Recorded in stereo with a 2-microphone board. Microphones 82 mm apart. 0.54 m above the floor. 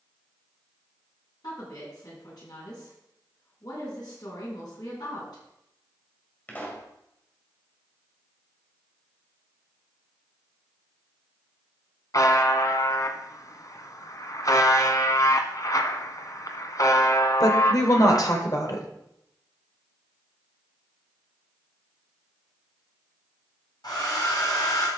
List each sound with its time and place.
1.4 s a woman speaking: 65° left (ahead or behind), 6.5 m
6.5 s a pop: 25° left (ahead or behind), 2.5 m
12.1 s a buzzer: 55° left (ahead or behind), 1.2 m
17.4 s a woman speaking: 55° left (ahead or behind), 2 m
23.8 s a hair dryer: 70° left (ahead or behind), 4 m